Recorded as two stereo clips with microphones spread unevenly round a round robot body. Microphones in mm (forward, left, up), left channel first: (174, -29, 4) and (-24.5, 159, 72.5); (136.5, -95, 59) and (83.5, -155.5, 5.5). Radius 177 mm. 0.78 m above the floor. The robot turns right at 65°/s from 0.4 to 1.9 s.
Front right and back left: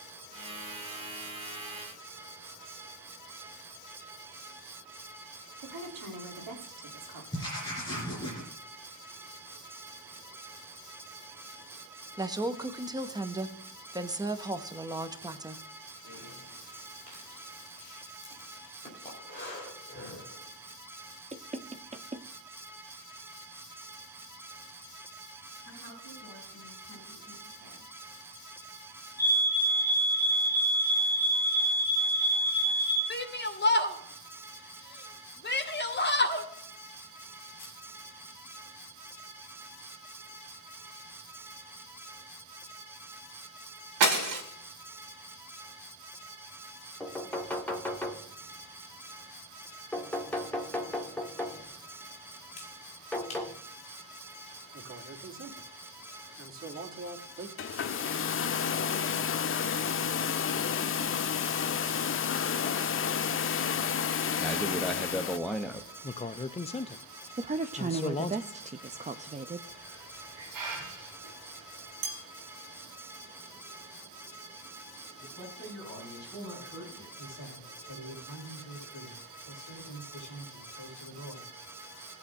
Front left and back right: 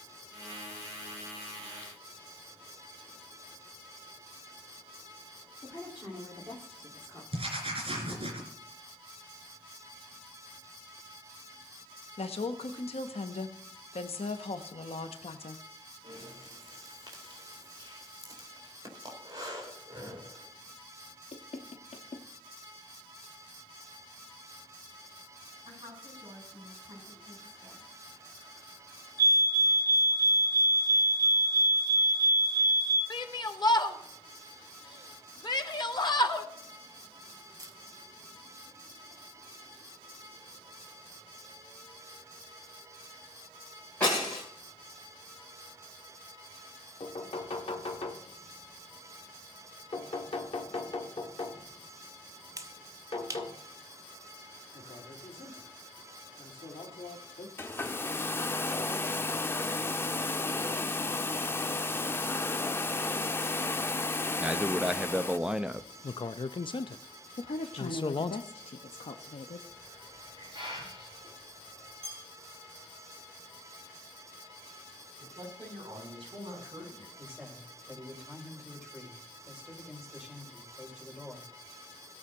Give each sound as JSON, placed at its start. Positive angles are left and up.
{"t": 5.6, "sound": "a woman speaking", "azimuth_deg": 160, "distance_m": 2.5}
{"t": 7.3, "sound": "writing", "azimuth_deg": -125, "distance_m": 3.5}
{"t": 12.2, "sound": "a woman speaking", "azimuth_deg": 50, "distance_m": 1.2}
{"t": 16.0, "sound": "breathing", "azimuth_deg": -110, "distance_m": 3.5}
{"t": 21.3, "sound": "knocking", "azimuth_deg": 65, "distance_m": 0.9}
{"t": 25.6, "sound": "a woman speaking", "azimuth_deg": -115, "distance_m": 7.5}
{"t": 29.2, "sound": "a fire alarm", "azimuth_deg": -135, "distance_m": 4.5}
{"t": 33.1, "sound": "a shout", "azimuth_deg": 5, "distance_m": 2.0}
{"t": 37.6, "sound": "a camera shutter", "azimuth_deg": -90, "distance_m": 5.0}
{"t": 44.0, "sound": "breaking glass", "azimuth_deg": 135, "distance_m": 2.0}
{"t": 47.0, "sound": "knocking", "azimuth_deg": 40, "distance_m": 1.5}
{"t": 52.6, "sound": "a finger snap", "azimuth_deg": -105, "distance_m": 1.3}
{"t": 54.7, "sound": "a man speaking", "azimuth_deg": 90, "distance_m": 2.5}
{"t": 57.6, "sound": "a hair dryer", "azimuth_deg": 10, "distance_m": 0.6}
{"t": 64.4, "sound": "a man speaking", "azimuth_deg": -115, "distance_m": 0.6}
{"t": 66.0, "sound": "a man speaking", "azimuth_deg": -5, "distance_m": 0.6}
{"t": 67.4, "sound": "a woman speaking", "azimuth_deg": 65, "distance_m": 0.6}
{"t": 69.7, "sound": "a hiss", "azimuth_deg": 175, "distance_m": 4.0}
{"t": 72.0, "sound": "a bell", "azimuth_deg": 160, "distance_m": 2.5}
{"t": 75.2, "sound": "a man speaking", "azimuth_deg": -120, "distance_m": 6.0}
{"t": 77.2, "sound": "a man speaking", "azimuth_deg": -45, "distance_m": 4.5}